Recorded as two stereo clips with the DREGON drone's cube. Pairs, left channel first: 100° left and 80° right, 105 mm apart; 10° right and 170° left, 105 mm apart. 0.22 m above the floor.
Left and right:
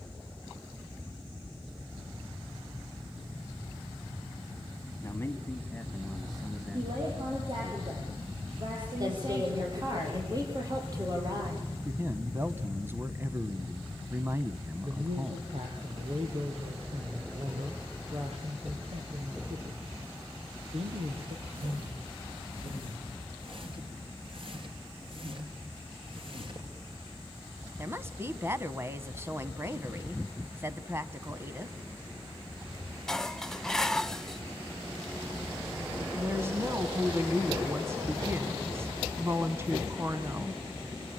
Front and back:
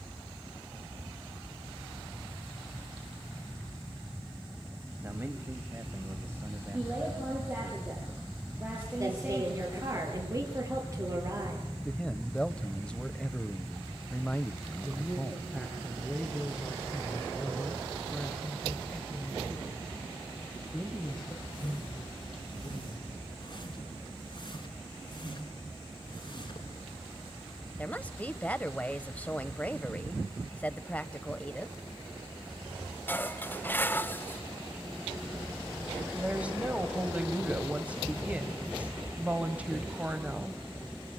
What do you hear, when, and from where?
5.0 s a man speaking: 130° left, 1.7 m; by 7.7 s 130° right, 1.8 m
6.7 s a woman speaking: 120° right, 6.5 m
9.0 s a woman speaking: 135° right, 6.5 m
11.8 s a man speaking: 80° right, 1.0 m
14.8 s a man speaking: 95° right, 4 m
21.4 s a whoosh: 50° right, 4 m
27.8 s a woman speaking: 70° right, 1.0 m
33.1 s dishes clattering: 25° left, 0.7 m
36.2 s a woman speaking: 125° right, 1.7 m